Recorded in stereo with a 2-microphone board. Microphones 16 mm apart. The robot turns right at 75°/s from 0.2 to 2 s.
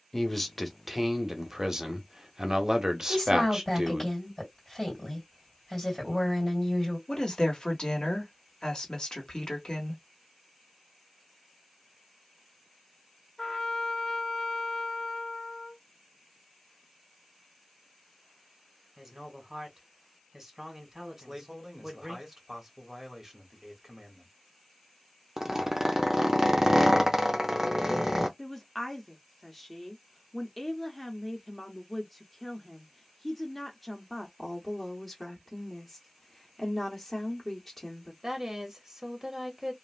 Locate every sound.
0.1 s a man speaking: 20° left (ahead or behind), 0.7 m; by 4.1 s 30° right (ahead or behind), 0.7 m
3.1 s a woman speaking: 20° left (ahead or behind), 2.5 m
7.1 s a woman speaking: 55° left (ahead or behind), 1.3 m
13.4 s a trumpet: 45° left (ahead or behind), 1.5 m
19.0 s a man speaking: 20° right (ahead or behind), 1.8 m
21.2 s a man speaking: 10° right (ahead or behind), 1.3 m
25.4 s a zipper: 20° right (ahead or behind), 0.6 m
28.4 s a woman speaking: 10° left (ahead or behind), 0.7 m
34.4 s a woman speaking: 15° left (ahead or behind), 1.1 m
38.2 s a woman speaking: 15° right (ahead or behind), 1.0 m